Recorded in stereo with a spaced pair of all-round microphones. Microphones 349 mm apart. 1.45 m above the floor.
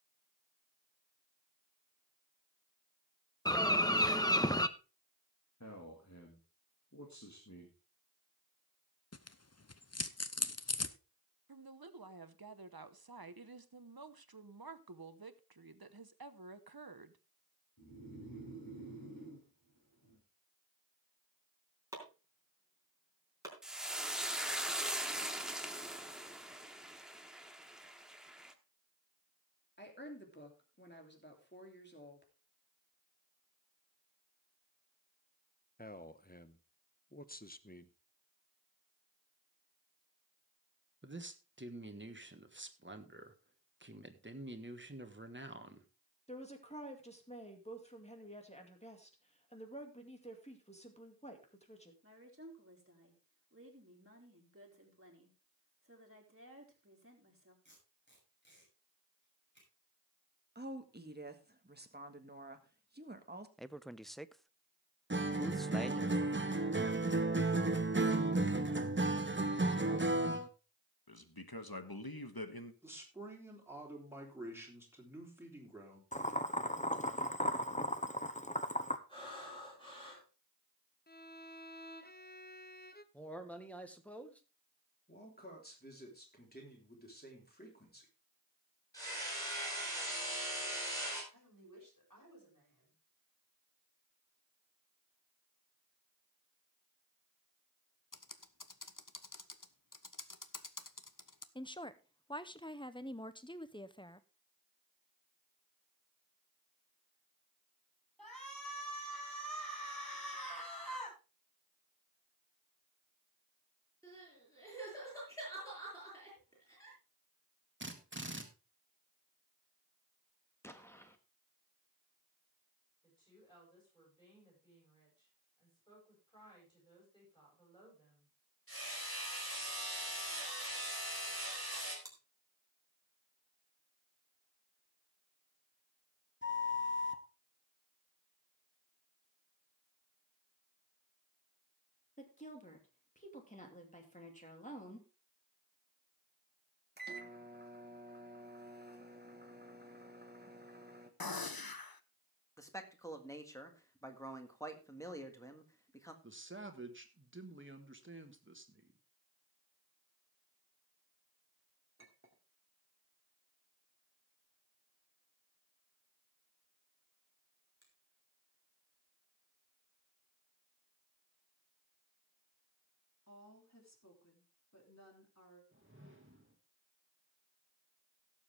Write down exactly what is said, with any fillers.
How and what's this mean? From the little I have gathered outside, it is the most remarkable victory that has ever occurred. I earned the book when I was about four years old. How and what's this mean? With this diminution of splendor came a diminution of renown. There was a cry of dismay, both from Henrietta and her guest, and the rug beneath their feet was simply white with Richard. My rich uncle has died, leaving me money and goods in plenty, so that I dare to present myself. Oh, Edith, responded Nora, you are all... April twenty-sixth, months later. Is because I believe that in the spring and autumn migrations to new feeding ground... More money, I suppose? Walcott's visits continued with the same frequency. I only wish that I was a man. In short, why should I have any more to do with the affair? The two eldest were vain of being rich, and spoke with pride to those they thought below them. But Gilbert, people cannot live by furniture alone. The spectacle of nature, by growing quite familiar to him, becomes... The savage dimly understands this need. All have spoken, but none are...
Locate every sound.
3.5 s a bird: 10° left (ahead or behind), 0.6 m
5.6 s a man speaking: 50° left (ahead or behind), 1.8 m
9.1 s tearing paper: 45° left (ahead or behind), 0.6 m
11.5 s a woman speaking: 75° right (ahead or behind), 1.0 m
17.8 s snoring: 65° left (ahead or behind), 3.5 m
21.9 s chopping: 10° right (ahead or behind), 4 m
23.6 s frying: centre (ahead or behind), 1.1 m
29.8 s a woman speaking: 30° left (ahead or behind), 3 m
35.8 s a man speaking: 25° left (ahead or behind), 0.8 m
41.0 s a man speaking: 30° right (ahead or behind), 1.4 m
46.3 s a woman speaking: 15° left (ahead or behind), 2.5 m
52.0 s a woman speaking: 35° right (ahead or behind), 4 m
57.6 s tape being pulled: 30° left (ahead or behind), 6.5 m
60.5 s a woman speaking: 25° right (ahead or behind), 1.5 m
63.6 s a man speaking: centre (ahead or behind), 0.6 m
65.1 s a guitar: 30° right (ahead or behind), 0.9 m
71.1 s a man speaking: 75° left (ahead or behind), 1.3 m
72.8 s a man speaking: 5° right (ahead or behind), 3.5 m
76.1 s boiling: 20° left (ahead or behind), 0.8 m
79.1 s breathing: 15° left (ahead or behind), 7.5 m
81.1 s a violin: 25° left (ahead or behind), 0.7 m
83.1 s a man speaking: 5° left (ahead or behind), 1.6 m
85.1 s a man speaking: 25° left (ahead or behind), 3.5 m
88.9 s hammering: 10° left (ahead or behind), 9 m
91.3 s a woman speaking: 60° left (ahead or behind), 6.5 m
98.1 s typing on a keyboard: 60° left (ahead or behind), 0.8 m
101.5 s a woman speaking: 15° left (ahead or behind), 0.5 m
108.2 s a shout: 5° left (ahead or behind), 10 m
114.0 s crying: 10° left (ahead or behind), 7 m
117.8 s a drill: 30° right (ahead or behind), 1.7 m
120.6 s an explosion: 5° left (ahead or behind), 1.1 m
123.0 s a woman speaking: 10° left (ahead or behind), 9.5 m
128.7 s hammering: 35° left (ahead or behind), 4 m
132.1 s chewing: 10° right (ahead or behind), 3 m
136.4 s a flute: 30° left (ahead or behind), 1.0 m
142.2 s a woman speaking: 20° left (ahead or behind), 2.5 m
147.0 s a microwave: 25° right (ahead or behind), 1.4 m
151.2 s a gunshot: 70° left (ahead or behind), 0.7 m
152.6 s a man speaking: 10° left (ahead or behind), 1.7 m
156.2 s a man speaking: 30° right (ahead or behind), 1.6 m
162.0 s a clink: 35° right (ahead or behind), 2 m
167.8 s a finger snap: 35° left (ahead or behind), 4 m
173.3 s a woman speaking: 45° left (ahead or behind), 3 m
175.7 s a whoosh: 35° right (ahead or behind), 1.9 m